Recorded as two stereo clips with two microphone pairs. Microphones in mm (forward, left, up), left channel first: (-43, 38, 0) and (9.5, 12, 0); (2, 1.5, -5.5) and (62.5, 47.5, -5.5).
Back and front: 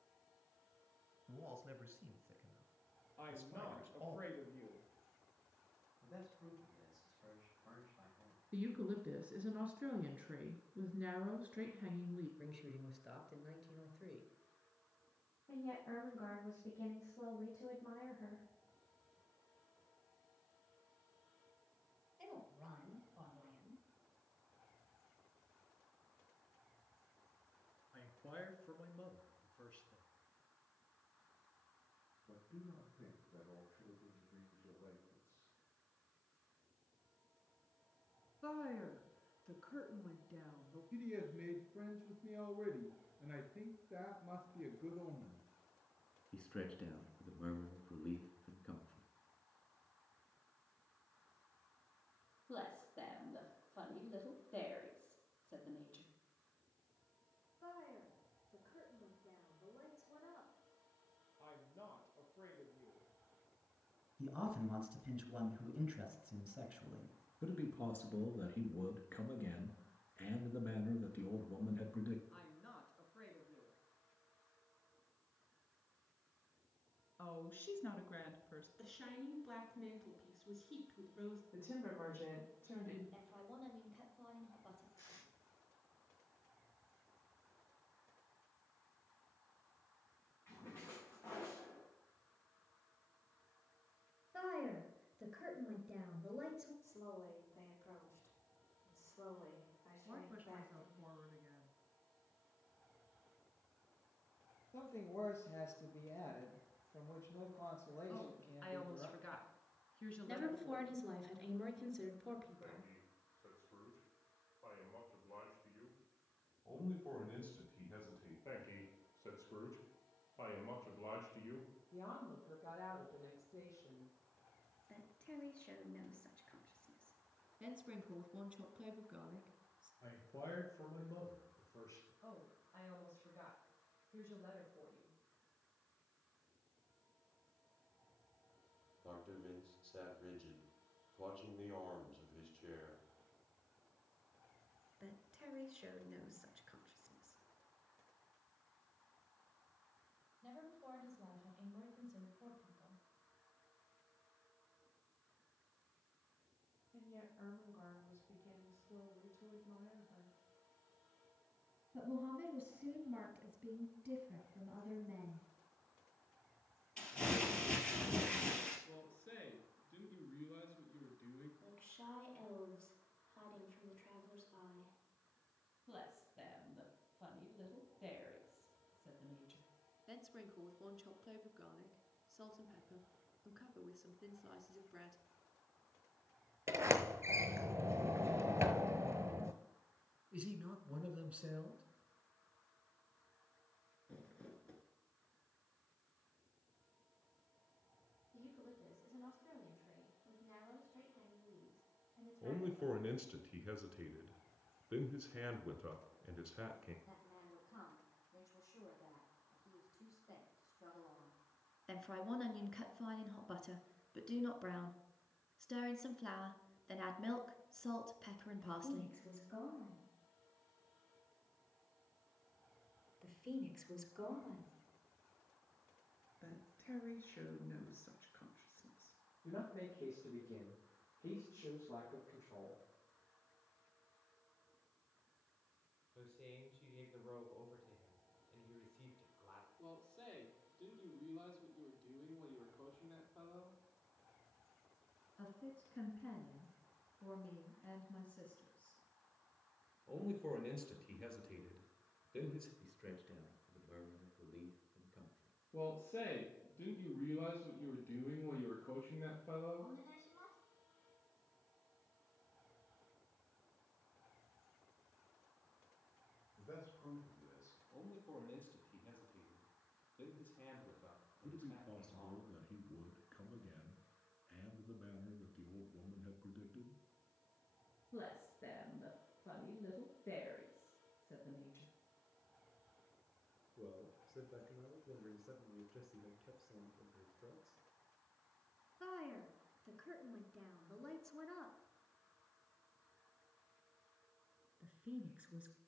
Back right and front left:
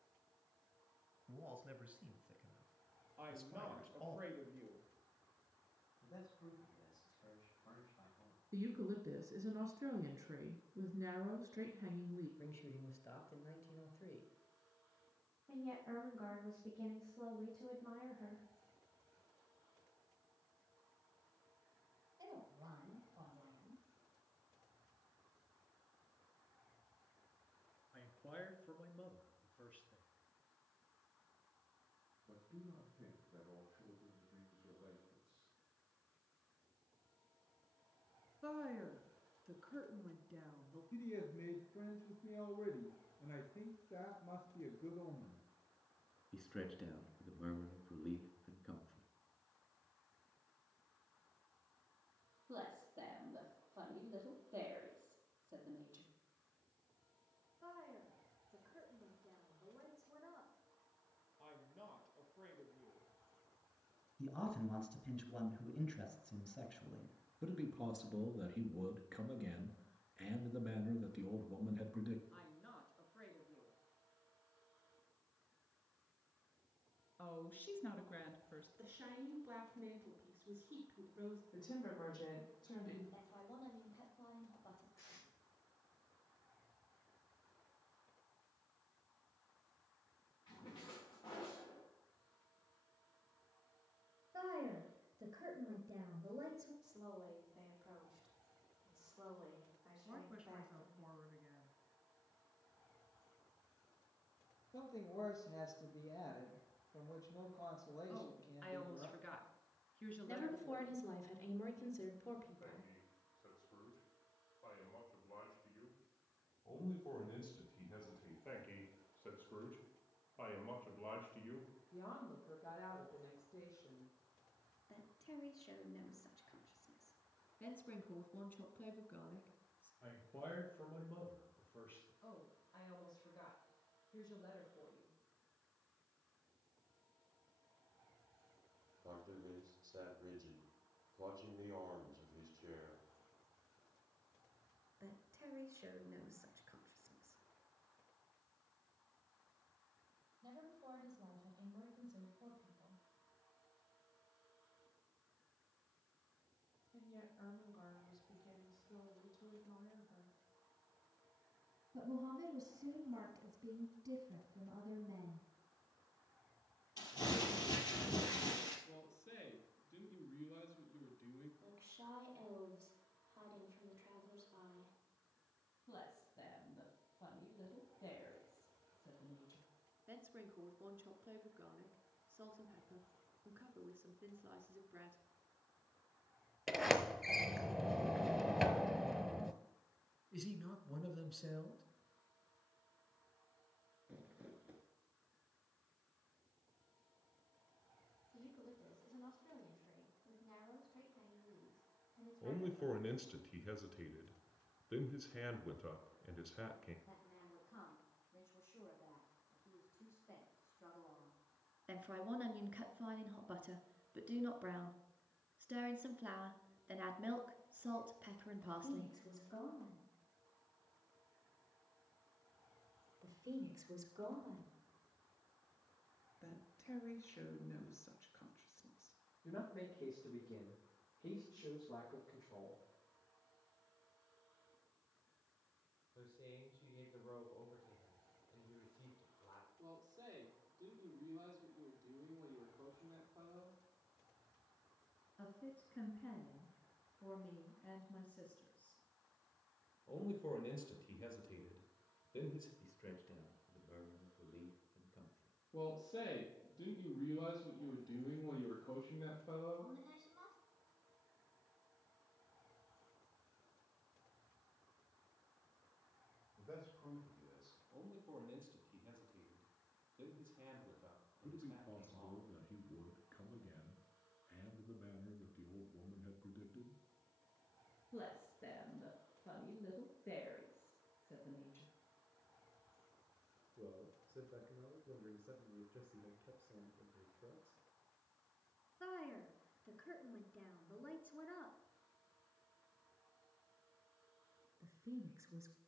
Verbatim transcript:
The walls never seem thick enough. I'm not Spiders all afraid of you. The eucalyptus is an Australian tree with narrow, straight-hanging leaves. Spring shooting was stopped in nineteen oh three. And yet Ermengarde was beginning slowly to admire her. They don't run on land. I inquired for my mother the first thing. But do not think that all children's dreams are like this. Fire! The curtain went down. Kitty has made friends with me already, and I think that must be a good omen. He stretched out with a murmur of relief and comfort. Bless them, the funny little fairies, said the Major. Fire! The curtain went down. The lights went up. I'm not afraid of you. He often wants to pinch one who interests him sexually. Could it be possible that he would come again, and in the manner that the old woman had predicted? I'm not afraid of you. Oh, she's not a grand person. The shining black mantelpiece was heaped with roses. The timber merchant turned in. That's why one of them kept flying hot buttons. Fire! The curtain went down. The lights went. Slowly they approached. And slowly I shrank back. I push myself forward again. Something worse has to be added, from which no consolation oh, can be. I almost correct. forgot. Here's a Never before in his life had Amory considered poor people. Thank you, said Scrooge. I am much obliged to you. Only for an instant he hesitated. Thank you, said Scrooge. I am much obliged to you. The onlooker got out at the next station. But Terry showed no such consciousness. Ben sprinkled one chopped clove of garlic. I inquired for my mother the first. Oh, I almost forgot. Here's a letter for you. Doctor Vince sat rigid, clutching the arms of his chair. But Terry showed no such consciousness. Never before in his life had Amory considered poor people. And yet Ermengarde was beginning slowly to admire her. But Mohammed was soon marked as being different from other men. Well, say, didn't you realize what you were doing? Like shy elves hiding from the traveler's eye. Bless them, the funny little fairies, said the Major. Then sprinkle with one chopped clove of garlic, salt and pepper, and cover with some thin slices of bread. Is he not one of themselves? The eucalyptus is an Australian tree with narrow, straight-hanging leaves. And its Only for an instant he hesitated. Then his hand went up, and his hat came. That man will come. Rich was sure of that. He was too spent to struggle on. Then fry one onion cut fine in hot butter, but do not brown. Stir in some flour, then add milk, salt, pepper, and parsley. The phoenix was gone. The phoenix was gone. But Terry showed no such consciousness. Do not make haste to begin. Haste shows lack of control. So saying, she gave the robe over to him, and he received it gladly. Well, say, didn't you realize what you were doing while you were coaching that fellow? A fit companion for me and my sisters. Only for an instant he hesitated. Then his he stretched out with a murmur of relief and comfort. Well, say, didn't you realize what you were doing while you were coaching that fellow? The best proof of this. Only for an instant he hesitated. Then his hand went up. Could it be possible that he would come again, and in the manner that the old woman had predicted? Bless them, the funny little fairies, said the Major. Well, said Beckham, I was wondering suddenly if Jessie had kept some of her threats. Fire! The curtain went down. The lights went up. The phoenix was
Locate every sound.
1.3 s a man speaking: 10° left, 1.3 m; by 4.2 s 95° right, 1.6 m
3.2 s a woman speaking: 100° left, 1.9 m
6.0 s a man speaking: 120° right, 4 m
8.5 s a woman speaking: 30° left, 1.8 m
12.4 s a man speaking: 110° right, 1.9 m
15.5 s a woman speaking: 130° left, 4 m
22.2 s a woman speaking: 65° left, 3 m
27.9 s a man speaking: 175° left, 1.4 m
32.2 s a man speaking: 115° left, 4.5 m
38.4 s a woman speaking: 115° left, 1.4 m
40.9 s a man speaking: 100° right, 2.5 m
46.3 s a man speaking: 140° left, 1.1 m
52.5 s a woman speaking: 90° left, 4 m
57.6 s a woman speaking: 130° left, 6 m
61.4 s a woman speaking: 130° left, 2.5 m
64.2 s a man speaking: 90° right, 1.8 m
67.4 s a man speaking: 120° left, 1.4 m
72.3 s a woman speaking: 165° left, 1.4 m
77.2 s a woman speaking: 170° left, 1.3 m
78.8 s a woman speaking: 75° left, 1.7 m
81.5 s a woman speaking: 155° right, 4 m
83.1 s a woman speaking: 120° right, 3.5 m
85.0 s tape being pulled: 170° left, 4 m
90.5 s a splash: 160° right, 3.5 m
94.3 s a woman speaking: 55° left, 2 m
96.8 s a woman speaking: 115° left, 5.5 m
100.0 s a woman speaking: 20° right, 1.4 m
104.7 s a man speaking: straight behind, 2.5 m
108.1 s a woman speaking: straight behind, 1.8 m
110.3 s a woman speaking: 120° right, 1.7 m
112.6 s a man speaking: 160° right, 5.5 m
116.7 s a man speaking: 145° right, 5 m
118.5 s a man speaking: 155° left, 3 m
121.9 s a woman speaking: 175° left, 4 m
124.9 s a woman speaking: 145° right, 2 m
127.6 s a woman speaking: 95° right, 2 m
130.0 s a man speaking: 155° left, 3 m
132.2 s a woman speaking: 165° right, 5 m
139.0 s a man speaking: 75° left, 3.5 m
145.0 s a woman speaking: 45° left, 1.6 m
150.4 s a woman speaking: 65° left, 3 m
156.9 s a woman speaking: 165° right, 3.5 m
161.9 s a woman speaking: 45° left, 2 m
167.0 s crumpling: 135° right, 2.5 m
168.9 s a man speaking: 165° right, 2.0 m
171.6 s a woman speaking: 85° left, 3 m
175.9 s a woman speaking: 110° right, 2.5 m
180.1 s a woman speaking: 60° left, 1.2 m
186.7 s a sliding door: 50° right, 0.7 m
190.3 s a man speaking: 50° right, 1.2 m
194.1 s crumpling: 100° left, 1.3 m
198.3 s a woman speaking: 165° right, 6 m
202.4 s a man speaking: 55° right, 1.1 m
207.1 s a woman speaking: 165° left, 4.5 m
211.9 s a woman speaking: 85° left, 1.3 m
218.6 s a woman speaking: 145° right, 3 m
223.2 s a woman speaking: 70° left, 2.5 m
226.4 s a woman speaking: 170° right, 2 m
229.4 s a man speaking: 170° right, 4.5 m
236.2 s a man speaking: 130° right, 3.5 m
239.8 s a man speaking: 80° left, 3.5 m
245.4 s a woman speaking: 165° left, 1.8 m
250.1 s a man speaking: 125° right, 3 m
252.8 s a man speaking: 125° right, 2.5 m
255.7 s a man speaking: 165° right, 2 m
259.8 s a woman speaking: 115° left, 5 m
266.6 s a man speaking: 130° left, 6 m
267.9 s a man speaking: 100° left, 3 m
271.4 s a man speaking: 155° right, 1.3 m
278.1 s a woman speaking: 170° left, 1.8 m
283.8 s a man speaking: 55° left, 1.7 m
289.0 s a woman speaking: 150° right, 1.6 m
294.8 s a woman speaking: 30° left, 2 m